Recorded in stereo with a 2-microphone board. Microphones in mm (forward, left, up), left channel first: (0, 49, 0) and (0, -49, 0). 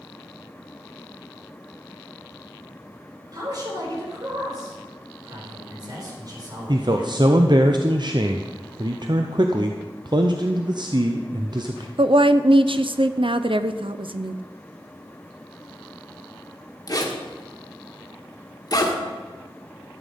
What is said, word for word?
How shall I get across? cried the princess when she saw He felt so embarrassed and ashamed that he turned quickly, plunged into the sea, and disappeared. But why need she sleep now that every thought was anew?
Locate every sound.
3.3 s a man speaking: 45° right (ahead or behind), 4.5 m
6.7 s a man speaking: 50° right (ahead or behind), 0.7 m
12.0 s a woman speaking: 65° right (ahead or behind), 0.5 m
16.9 s a zipper: 45° left (ahead or behind), 1.6 m